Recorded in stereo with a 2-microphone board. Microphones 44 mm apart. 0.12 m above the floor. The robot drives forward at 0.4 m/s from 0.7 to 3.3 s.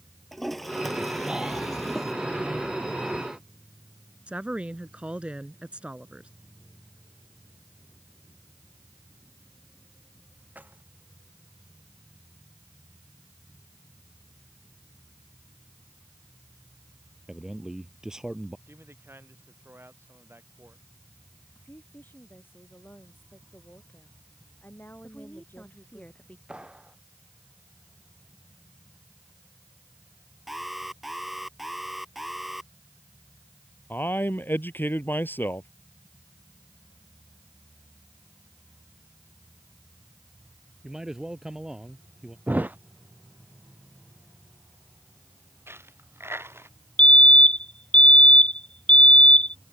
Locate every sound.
0.3 s a toilet flushing: 5° left (ahead or behind); by 2.1 s centre (ahead or behind)
4.3 s a woman speaking: 30° right (ahead or behind)
10.6 s keys jangling: 40° right (ahead or behind)
17.3 s a man speaking: 15° right (ahead or behind)
18.7 s a man speaking: 70° right (ahead or behind)
21.6 s a woman speaking: 55° left (ahead or behind)
25.0 s a woman speaking: 30° left (ahead or behind)
26.5 s a clap: 25° right (ahead or behind)
30.5 s an alarm: 5° right (ahead or behind)
33.9 s a man speaking: 55° left (ahead or behind)
40.8 s a man speaking: 15° right (ahead or behind)
42.5 s a thud: 45° right (ahead or behind)
45.7 s a dropped coin: 75° right (ahead or behind)
47.0 s a fire alarm: 25° left (ahead or behind)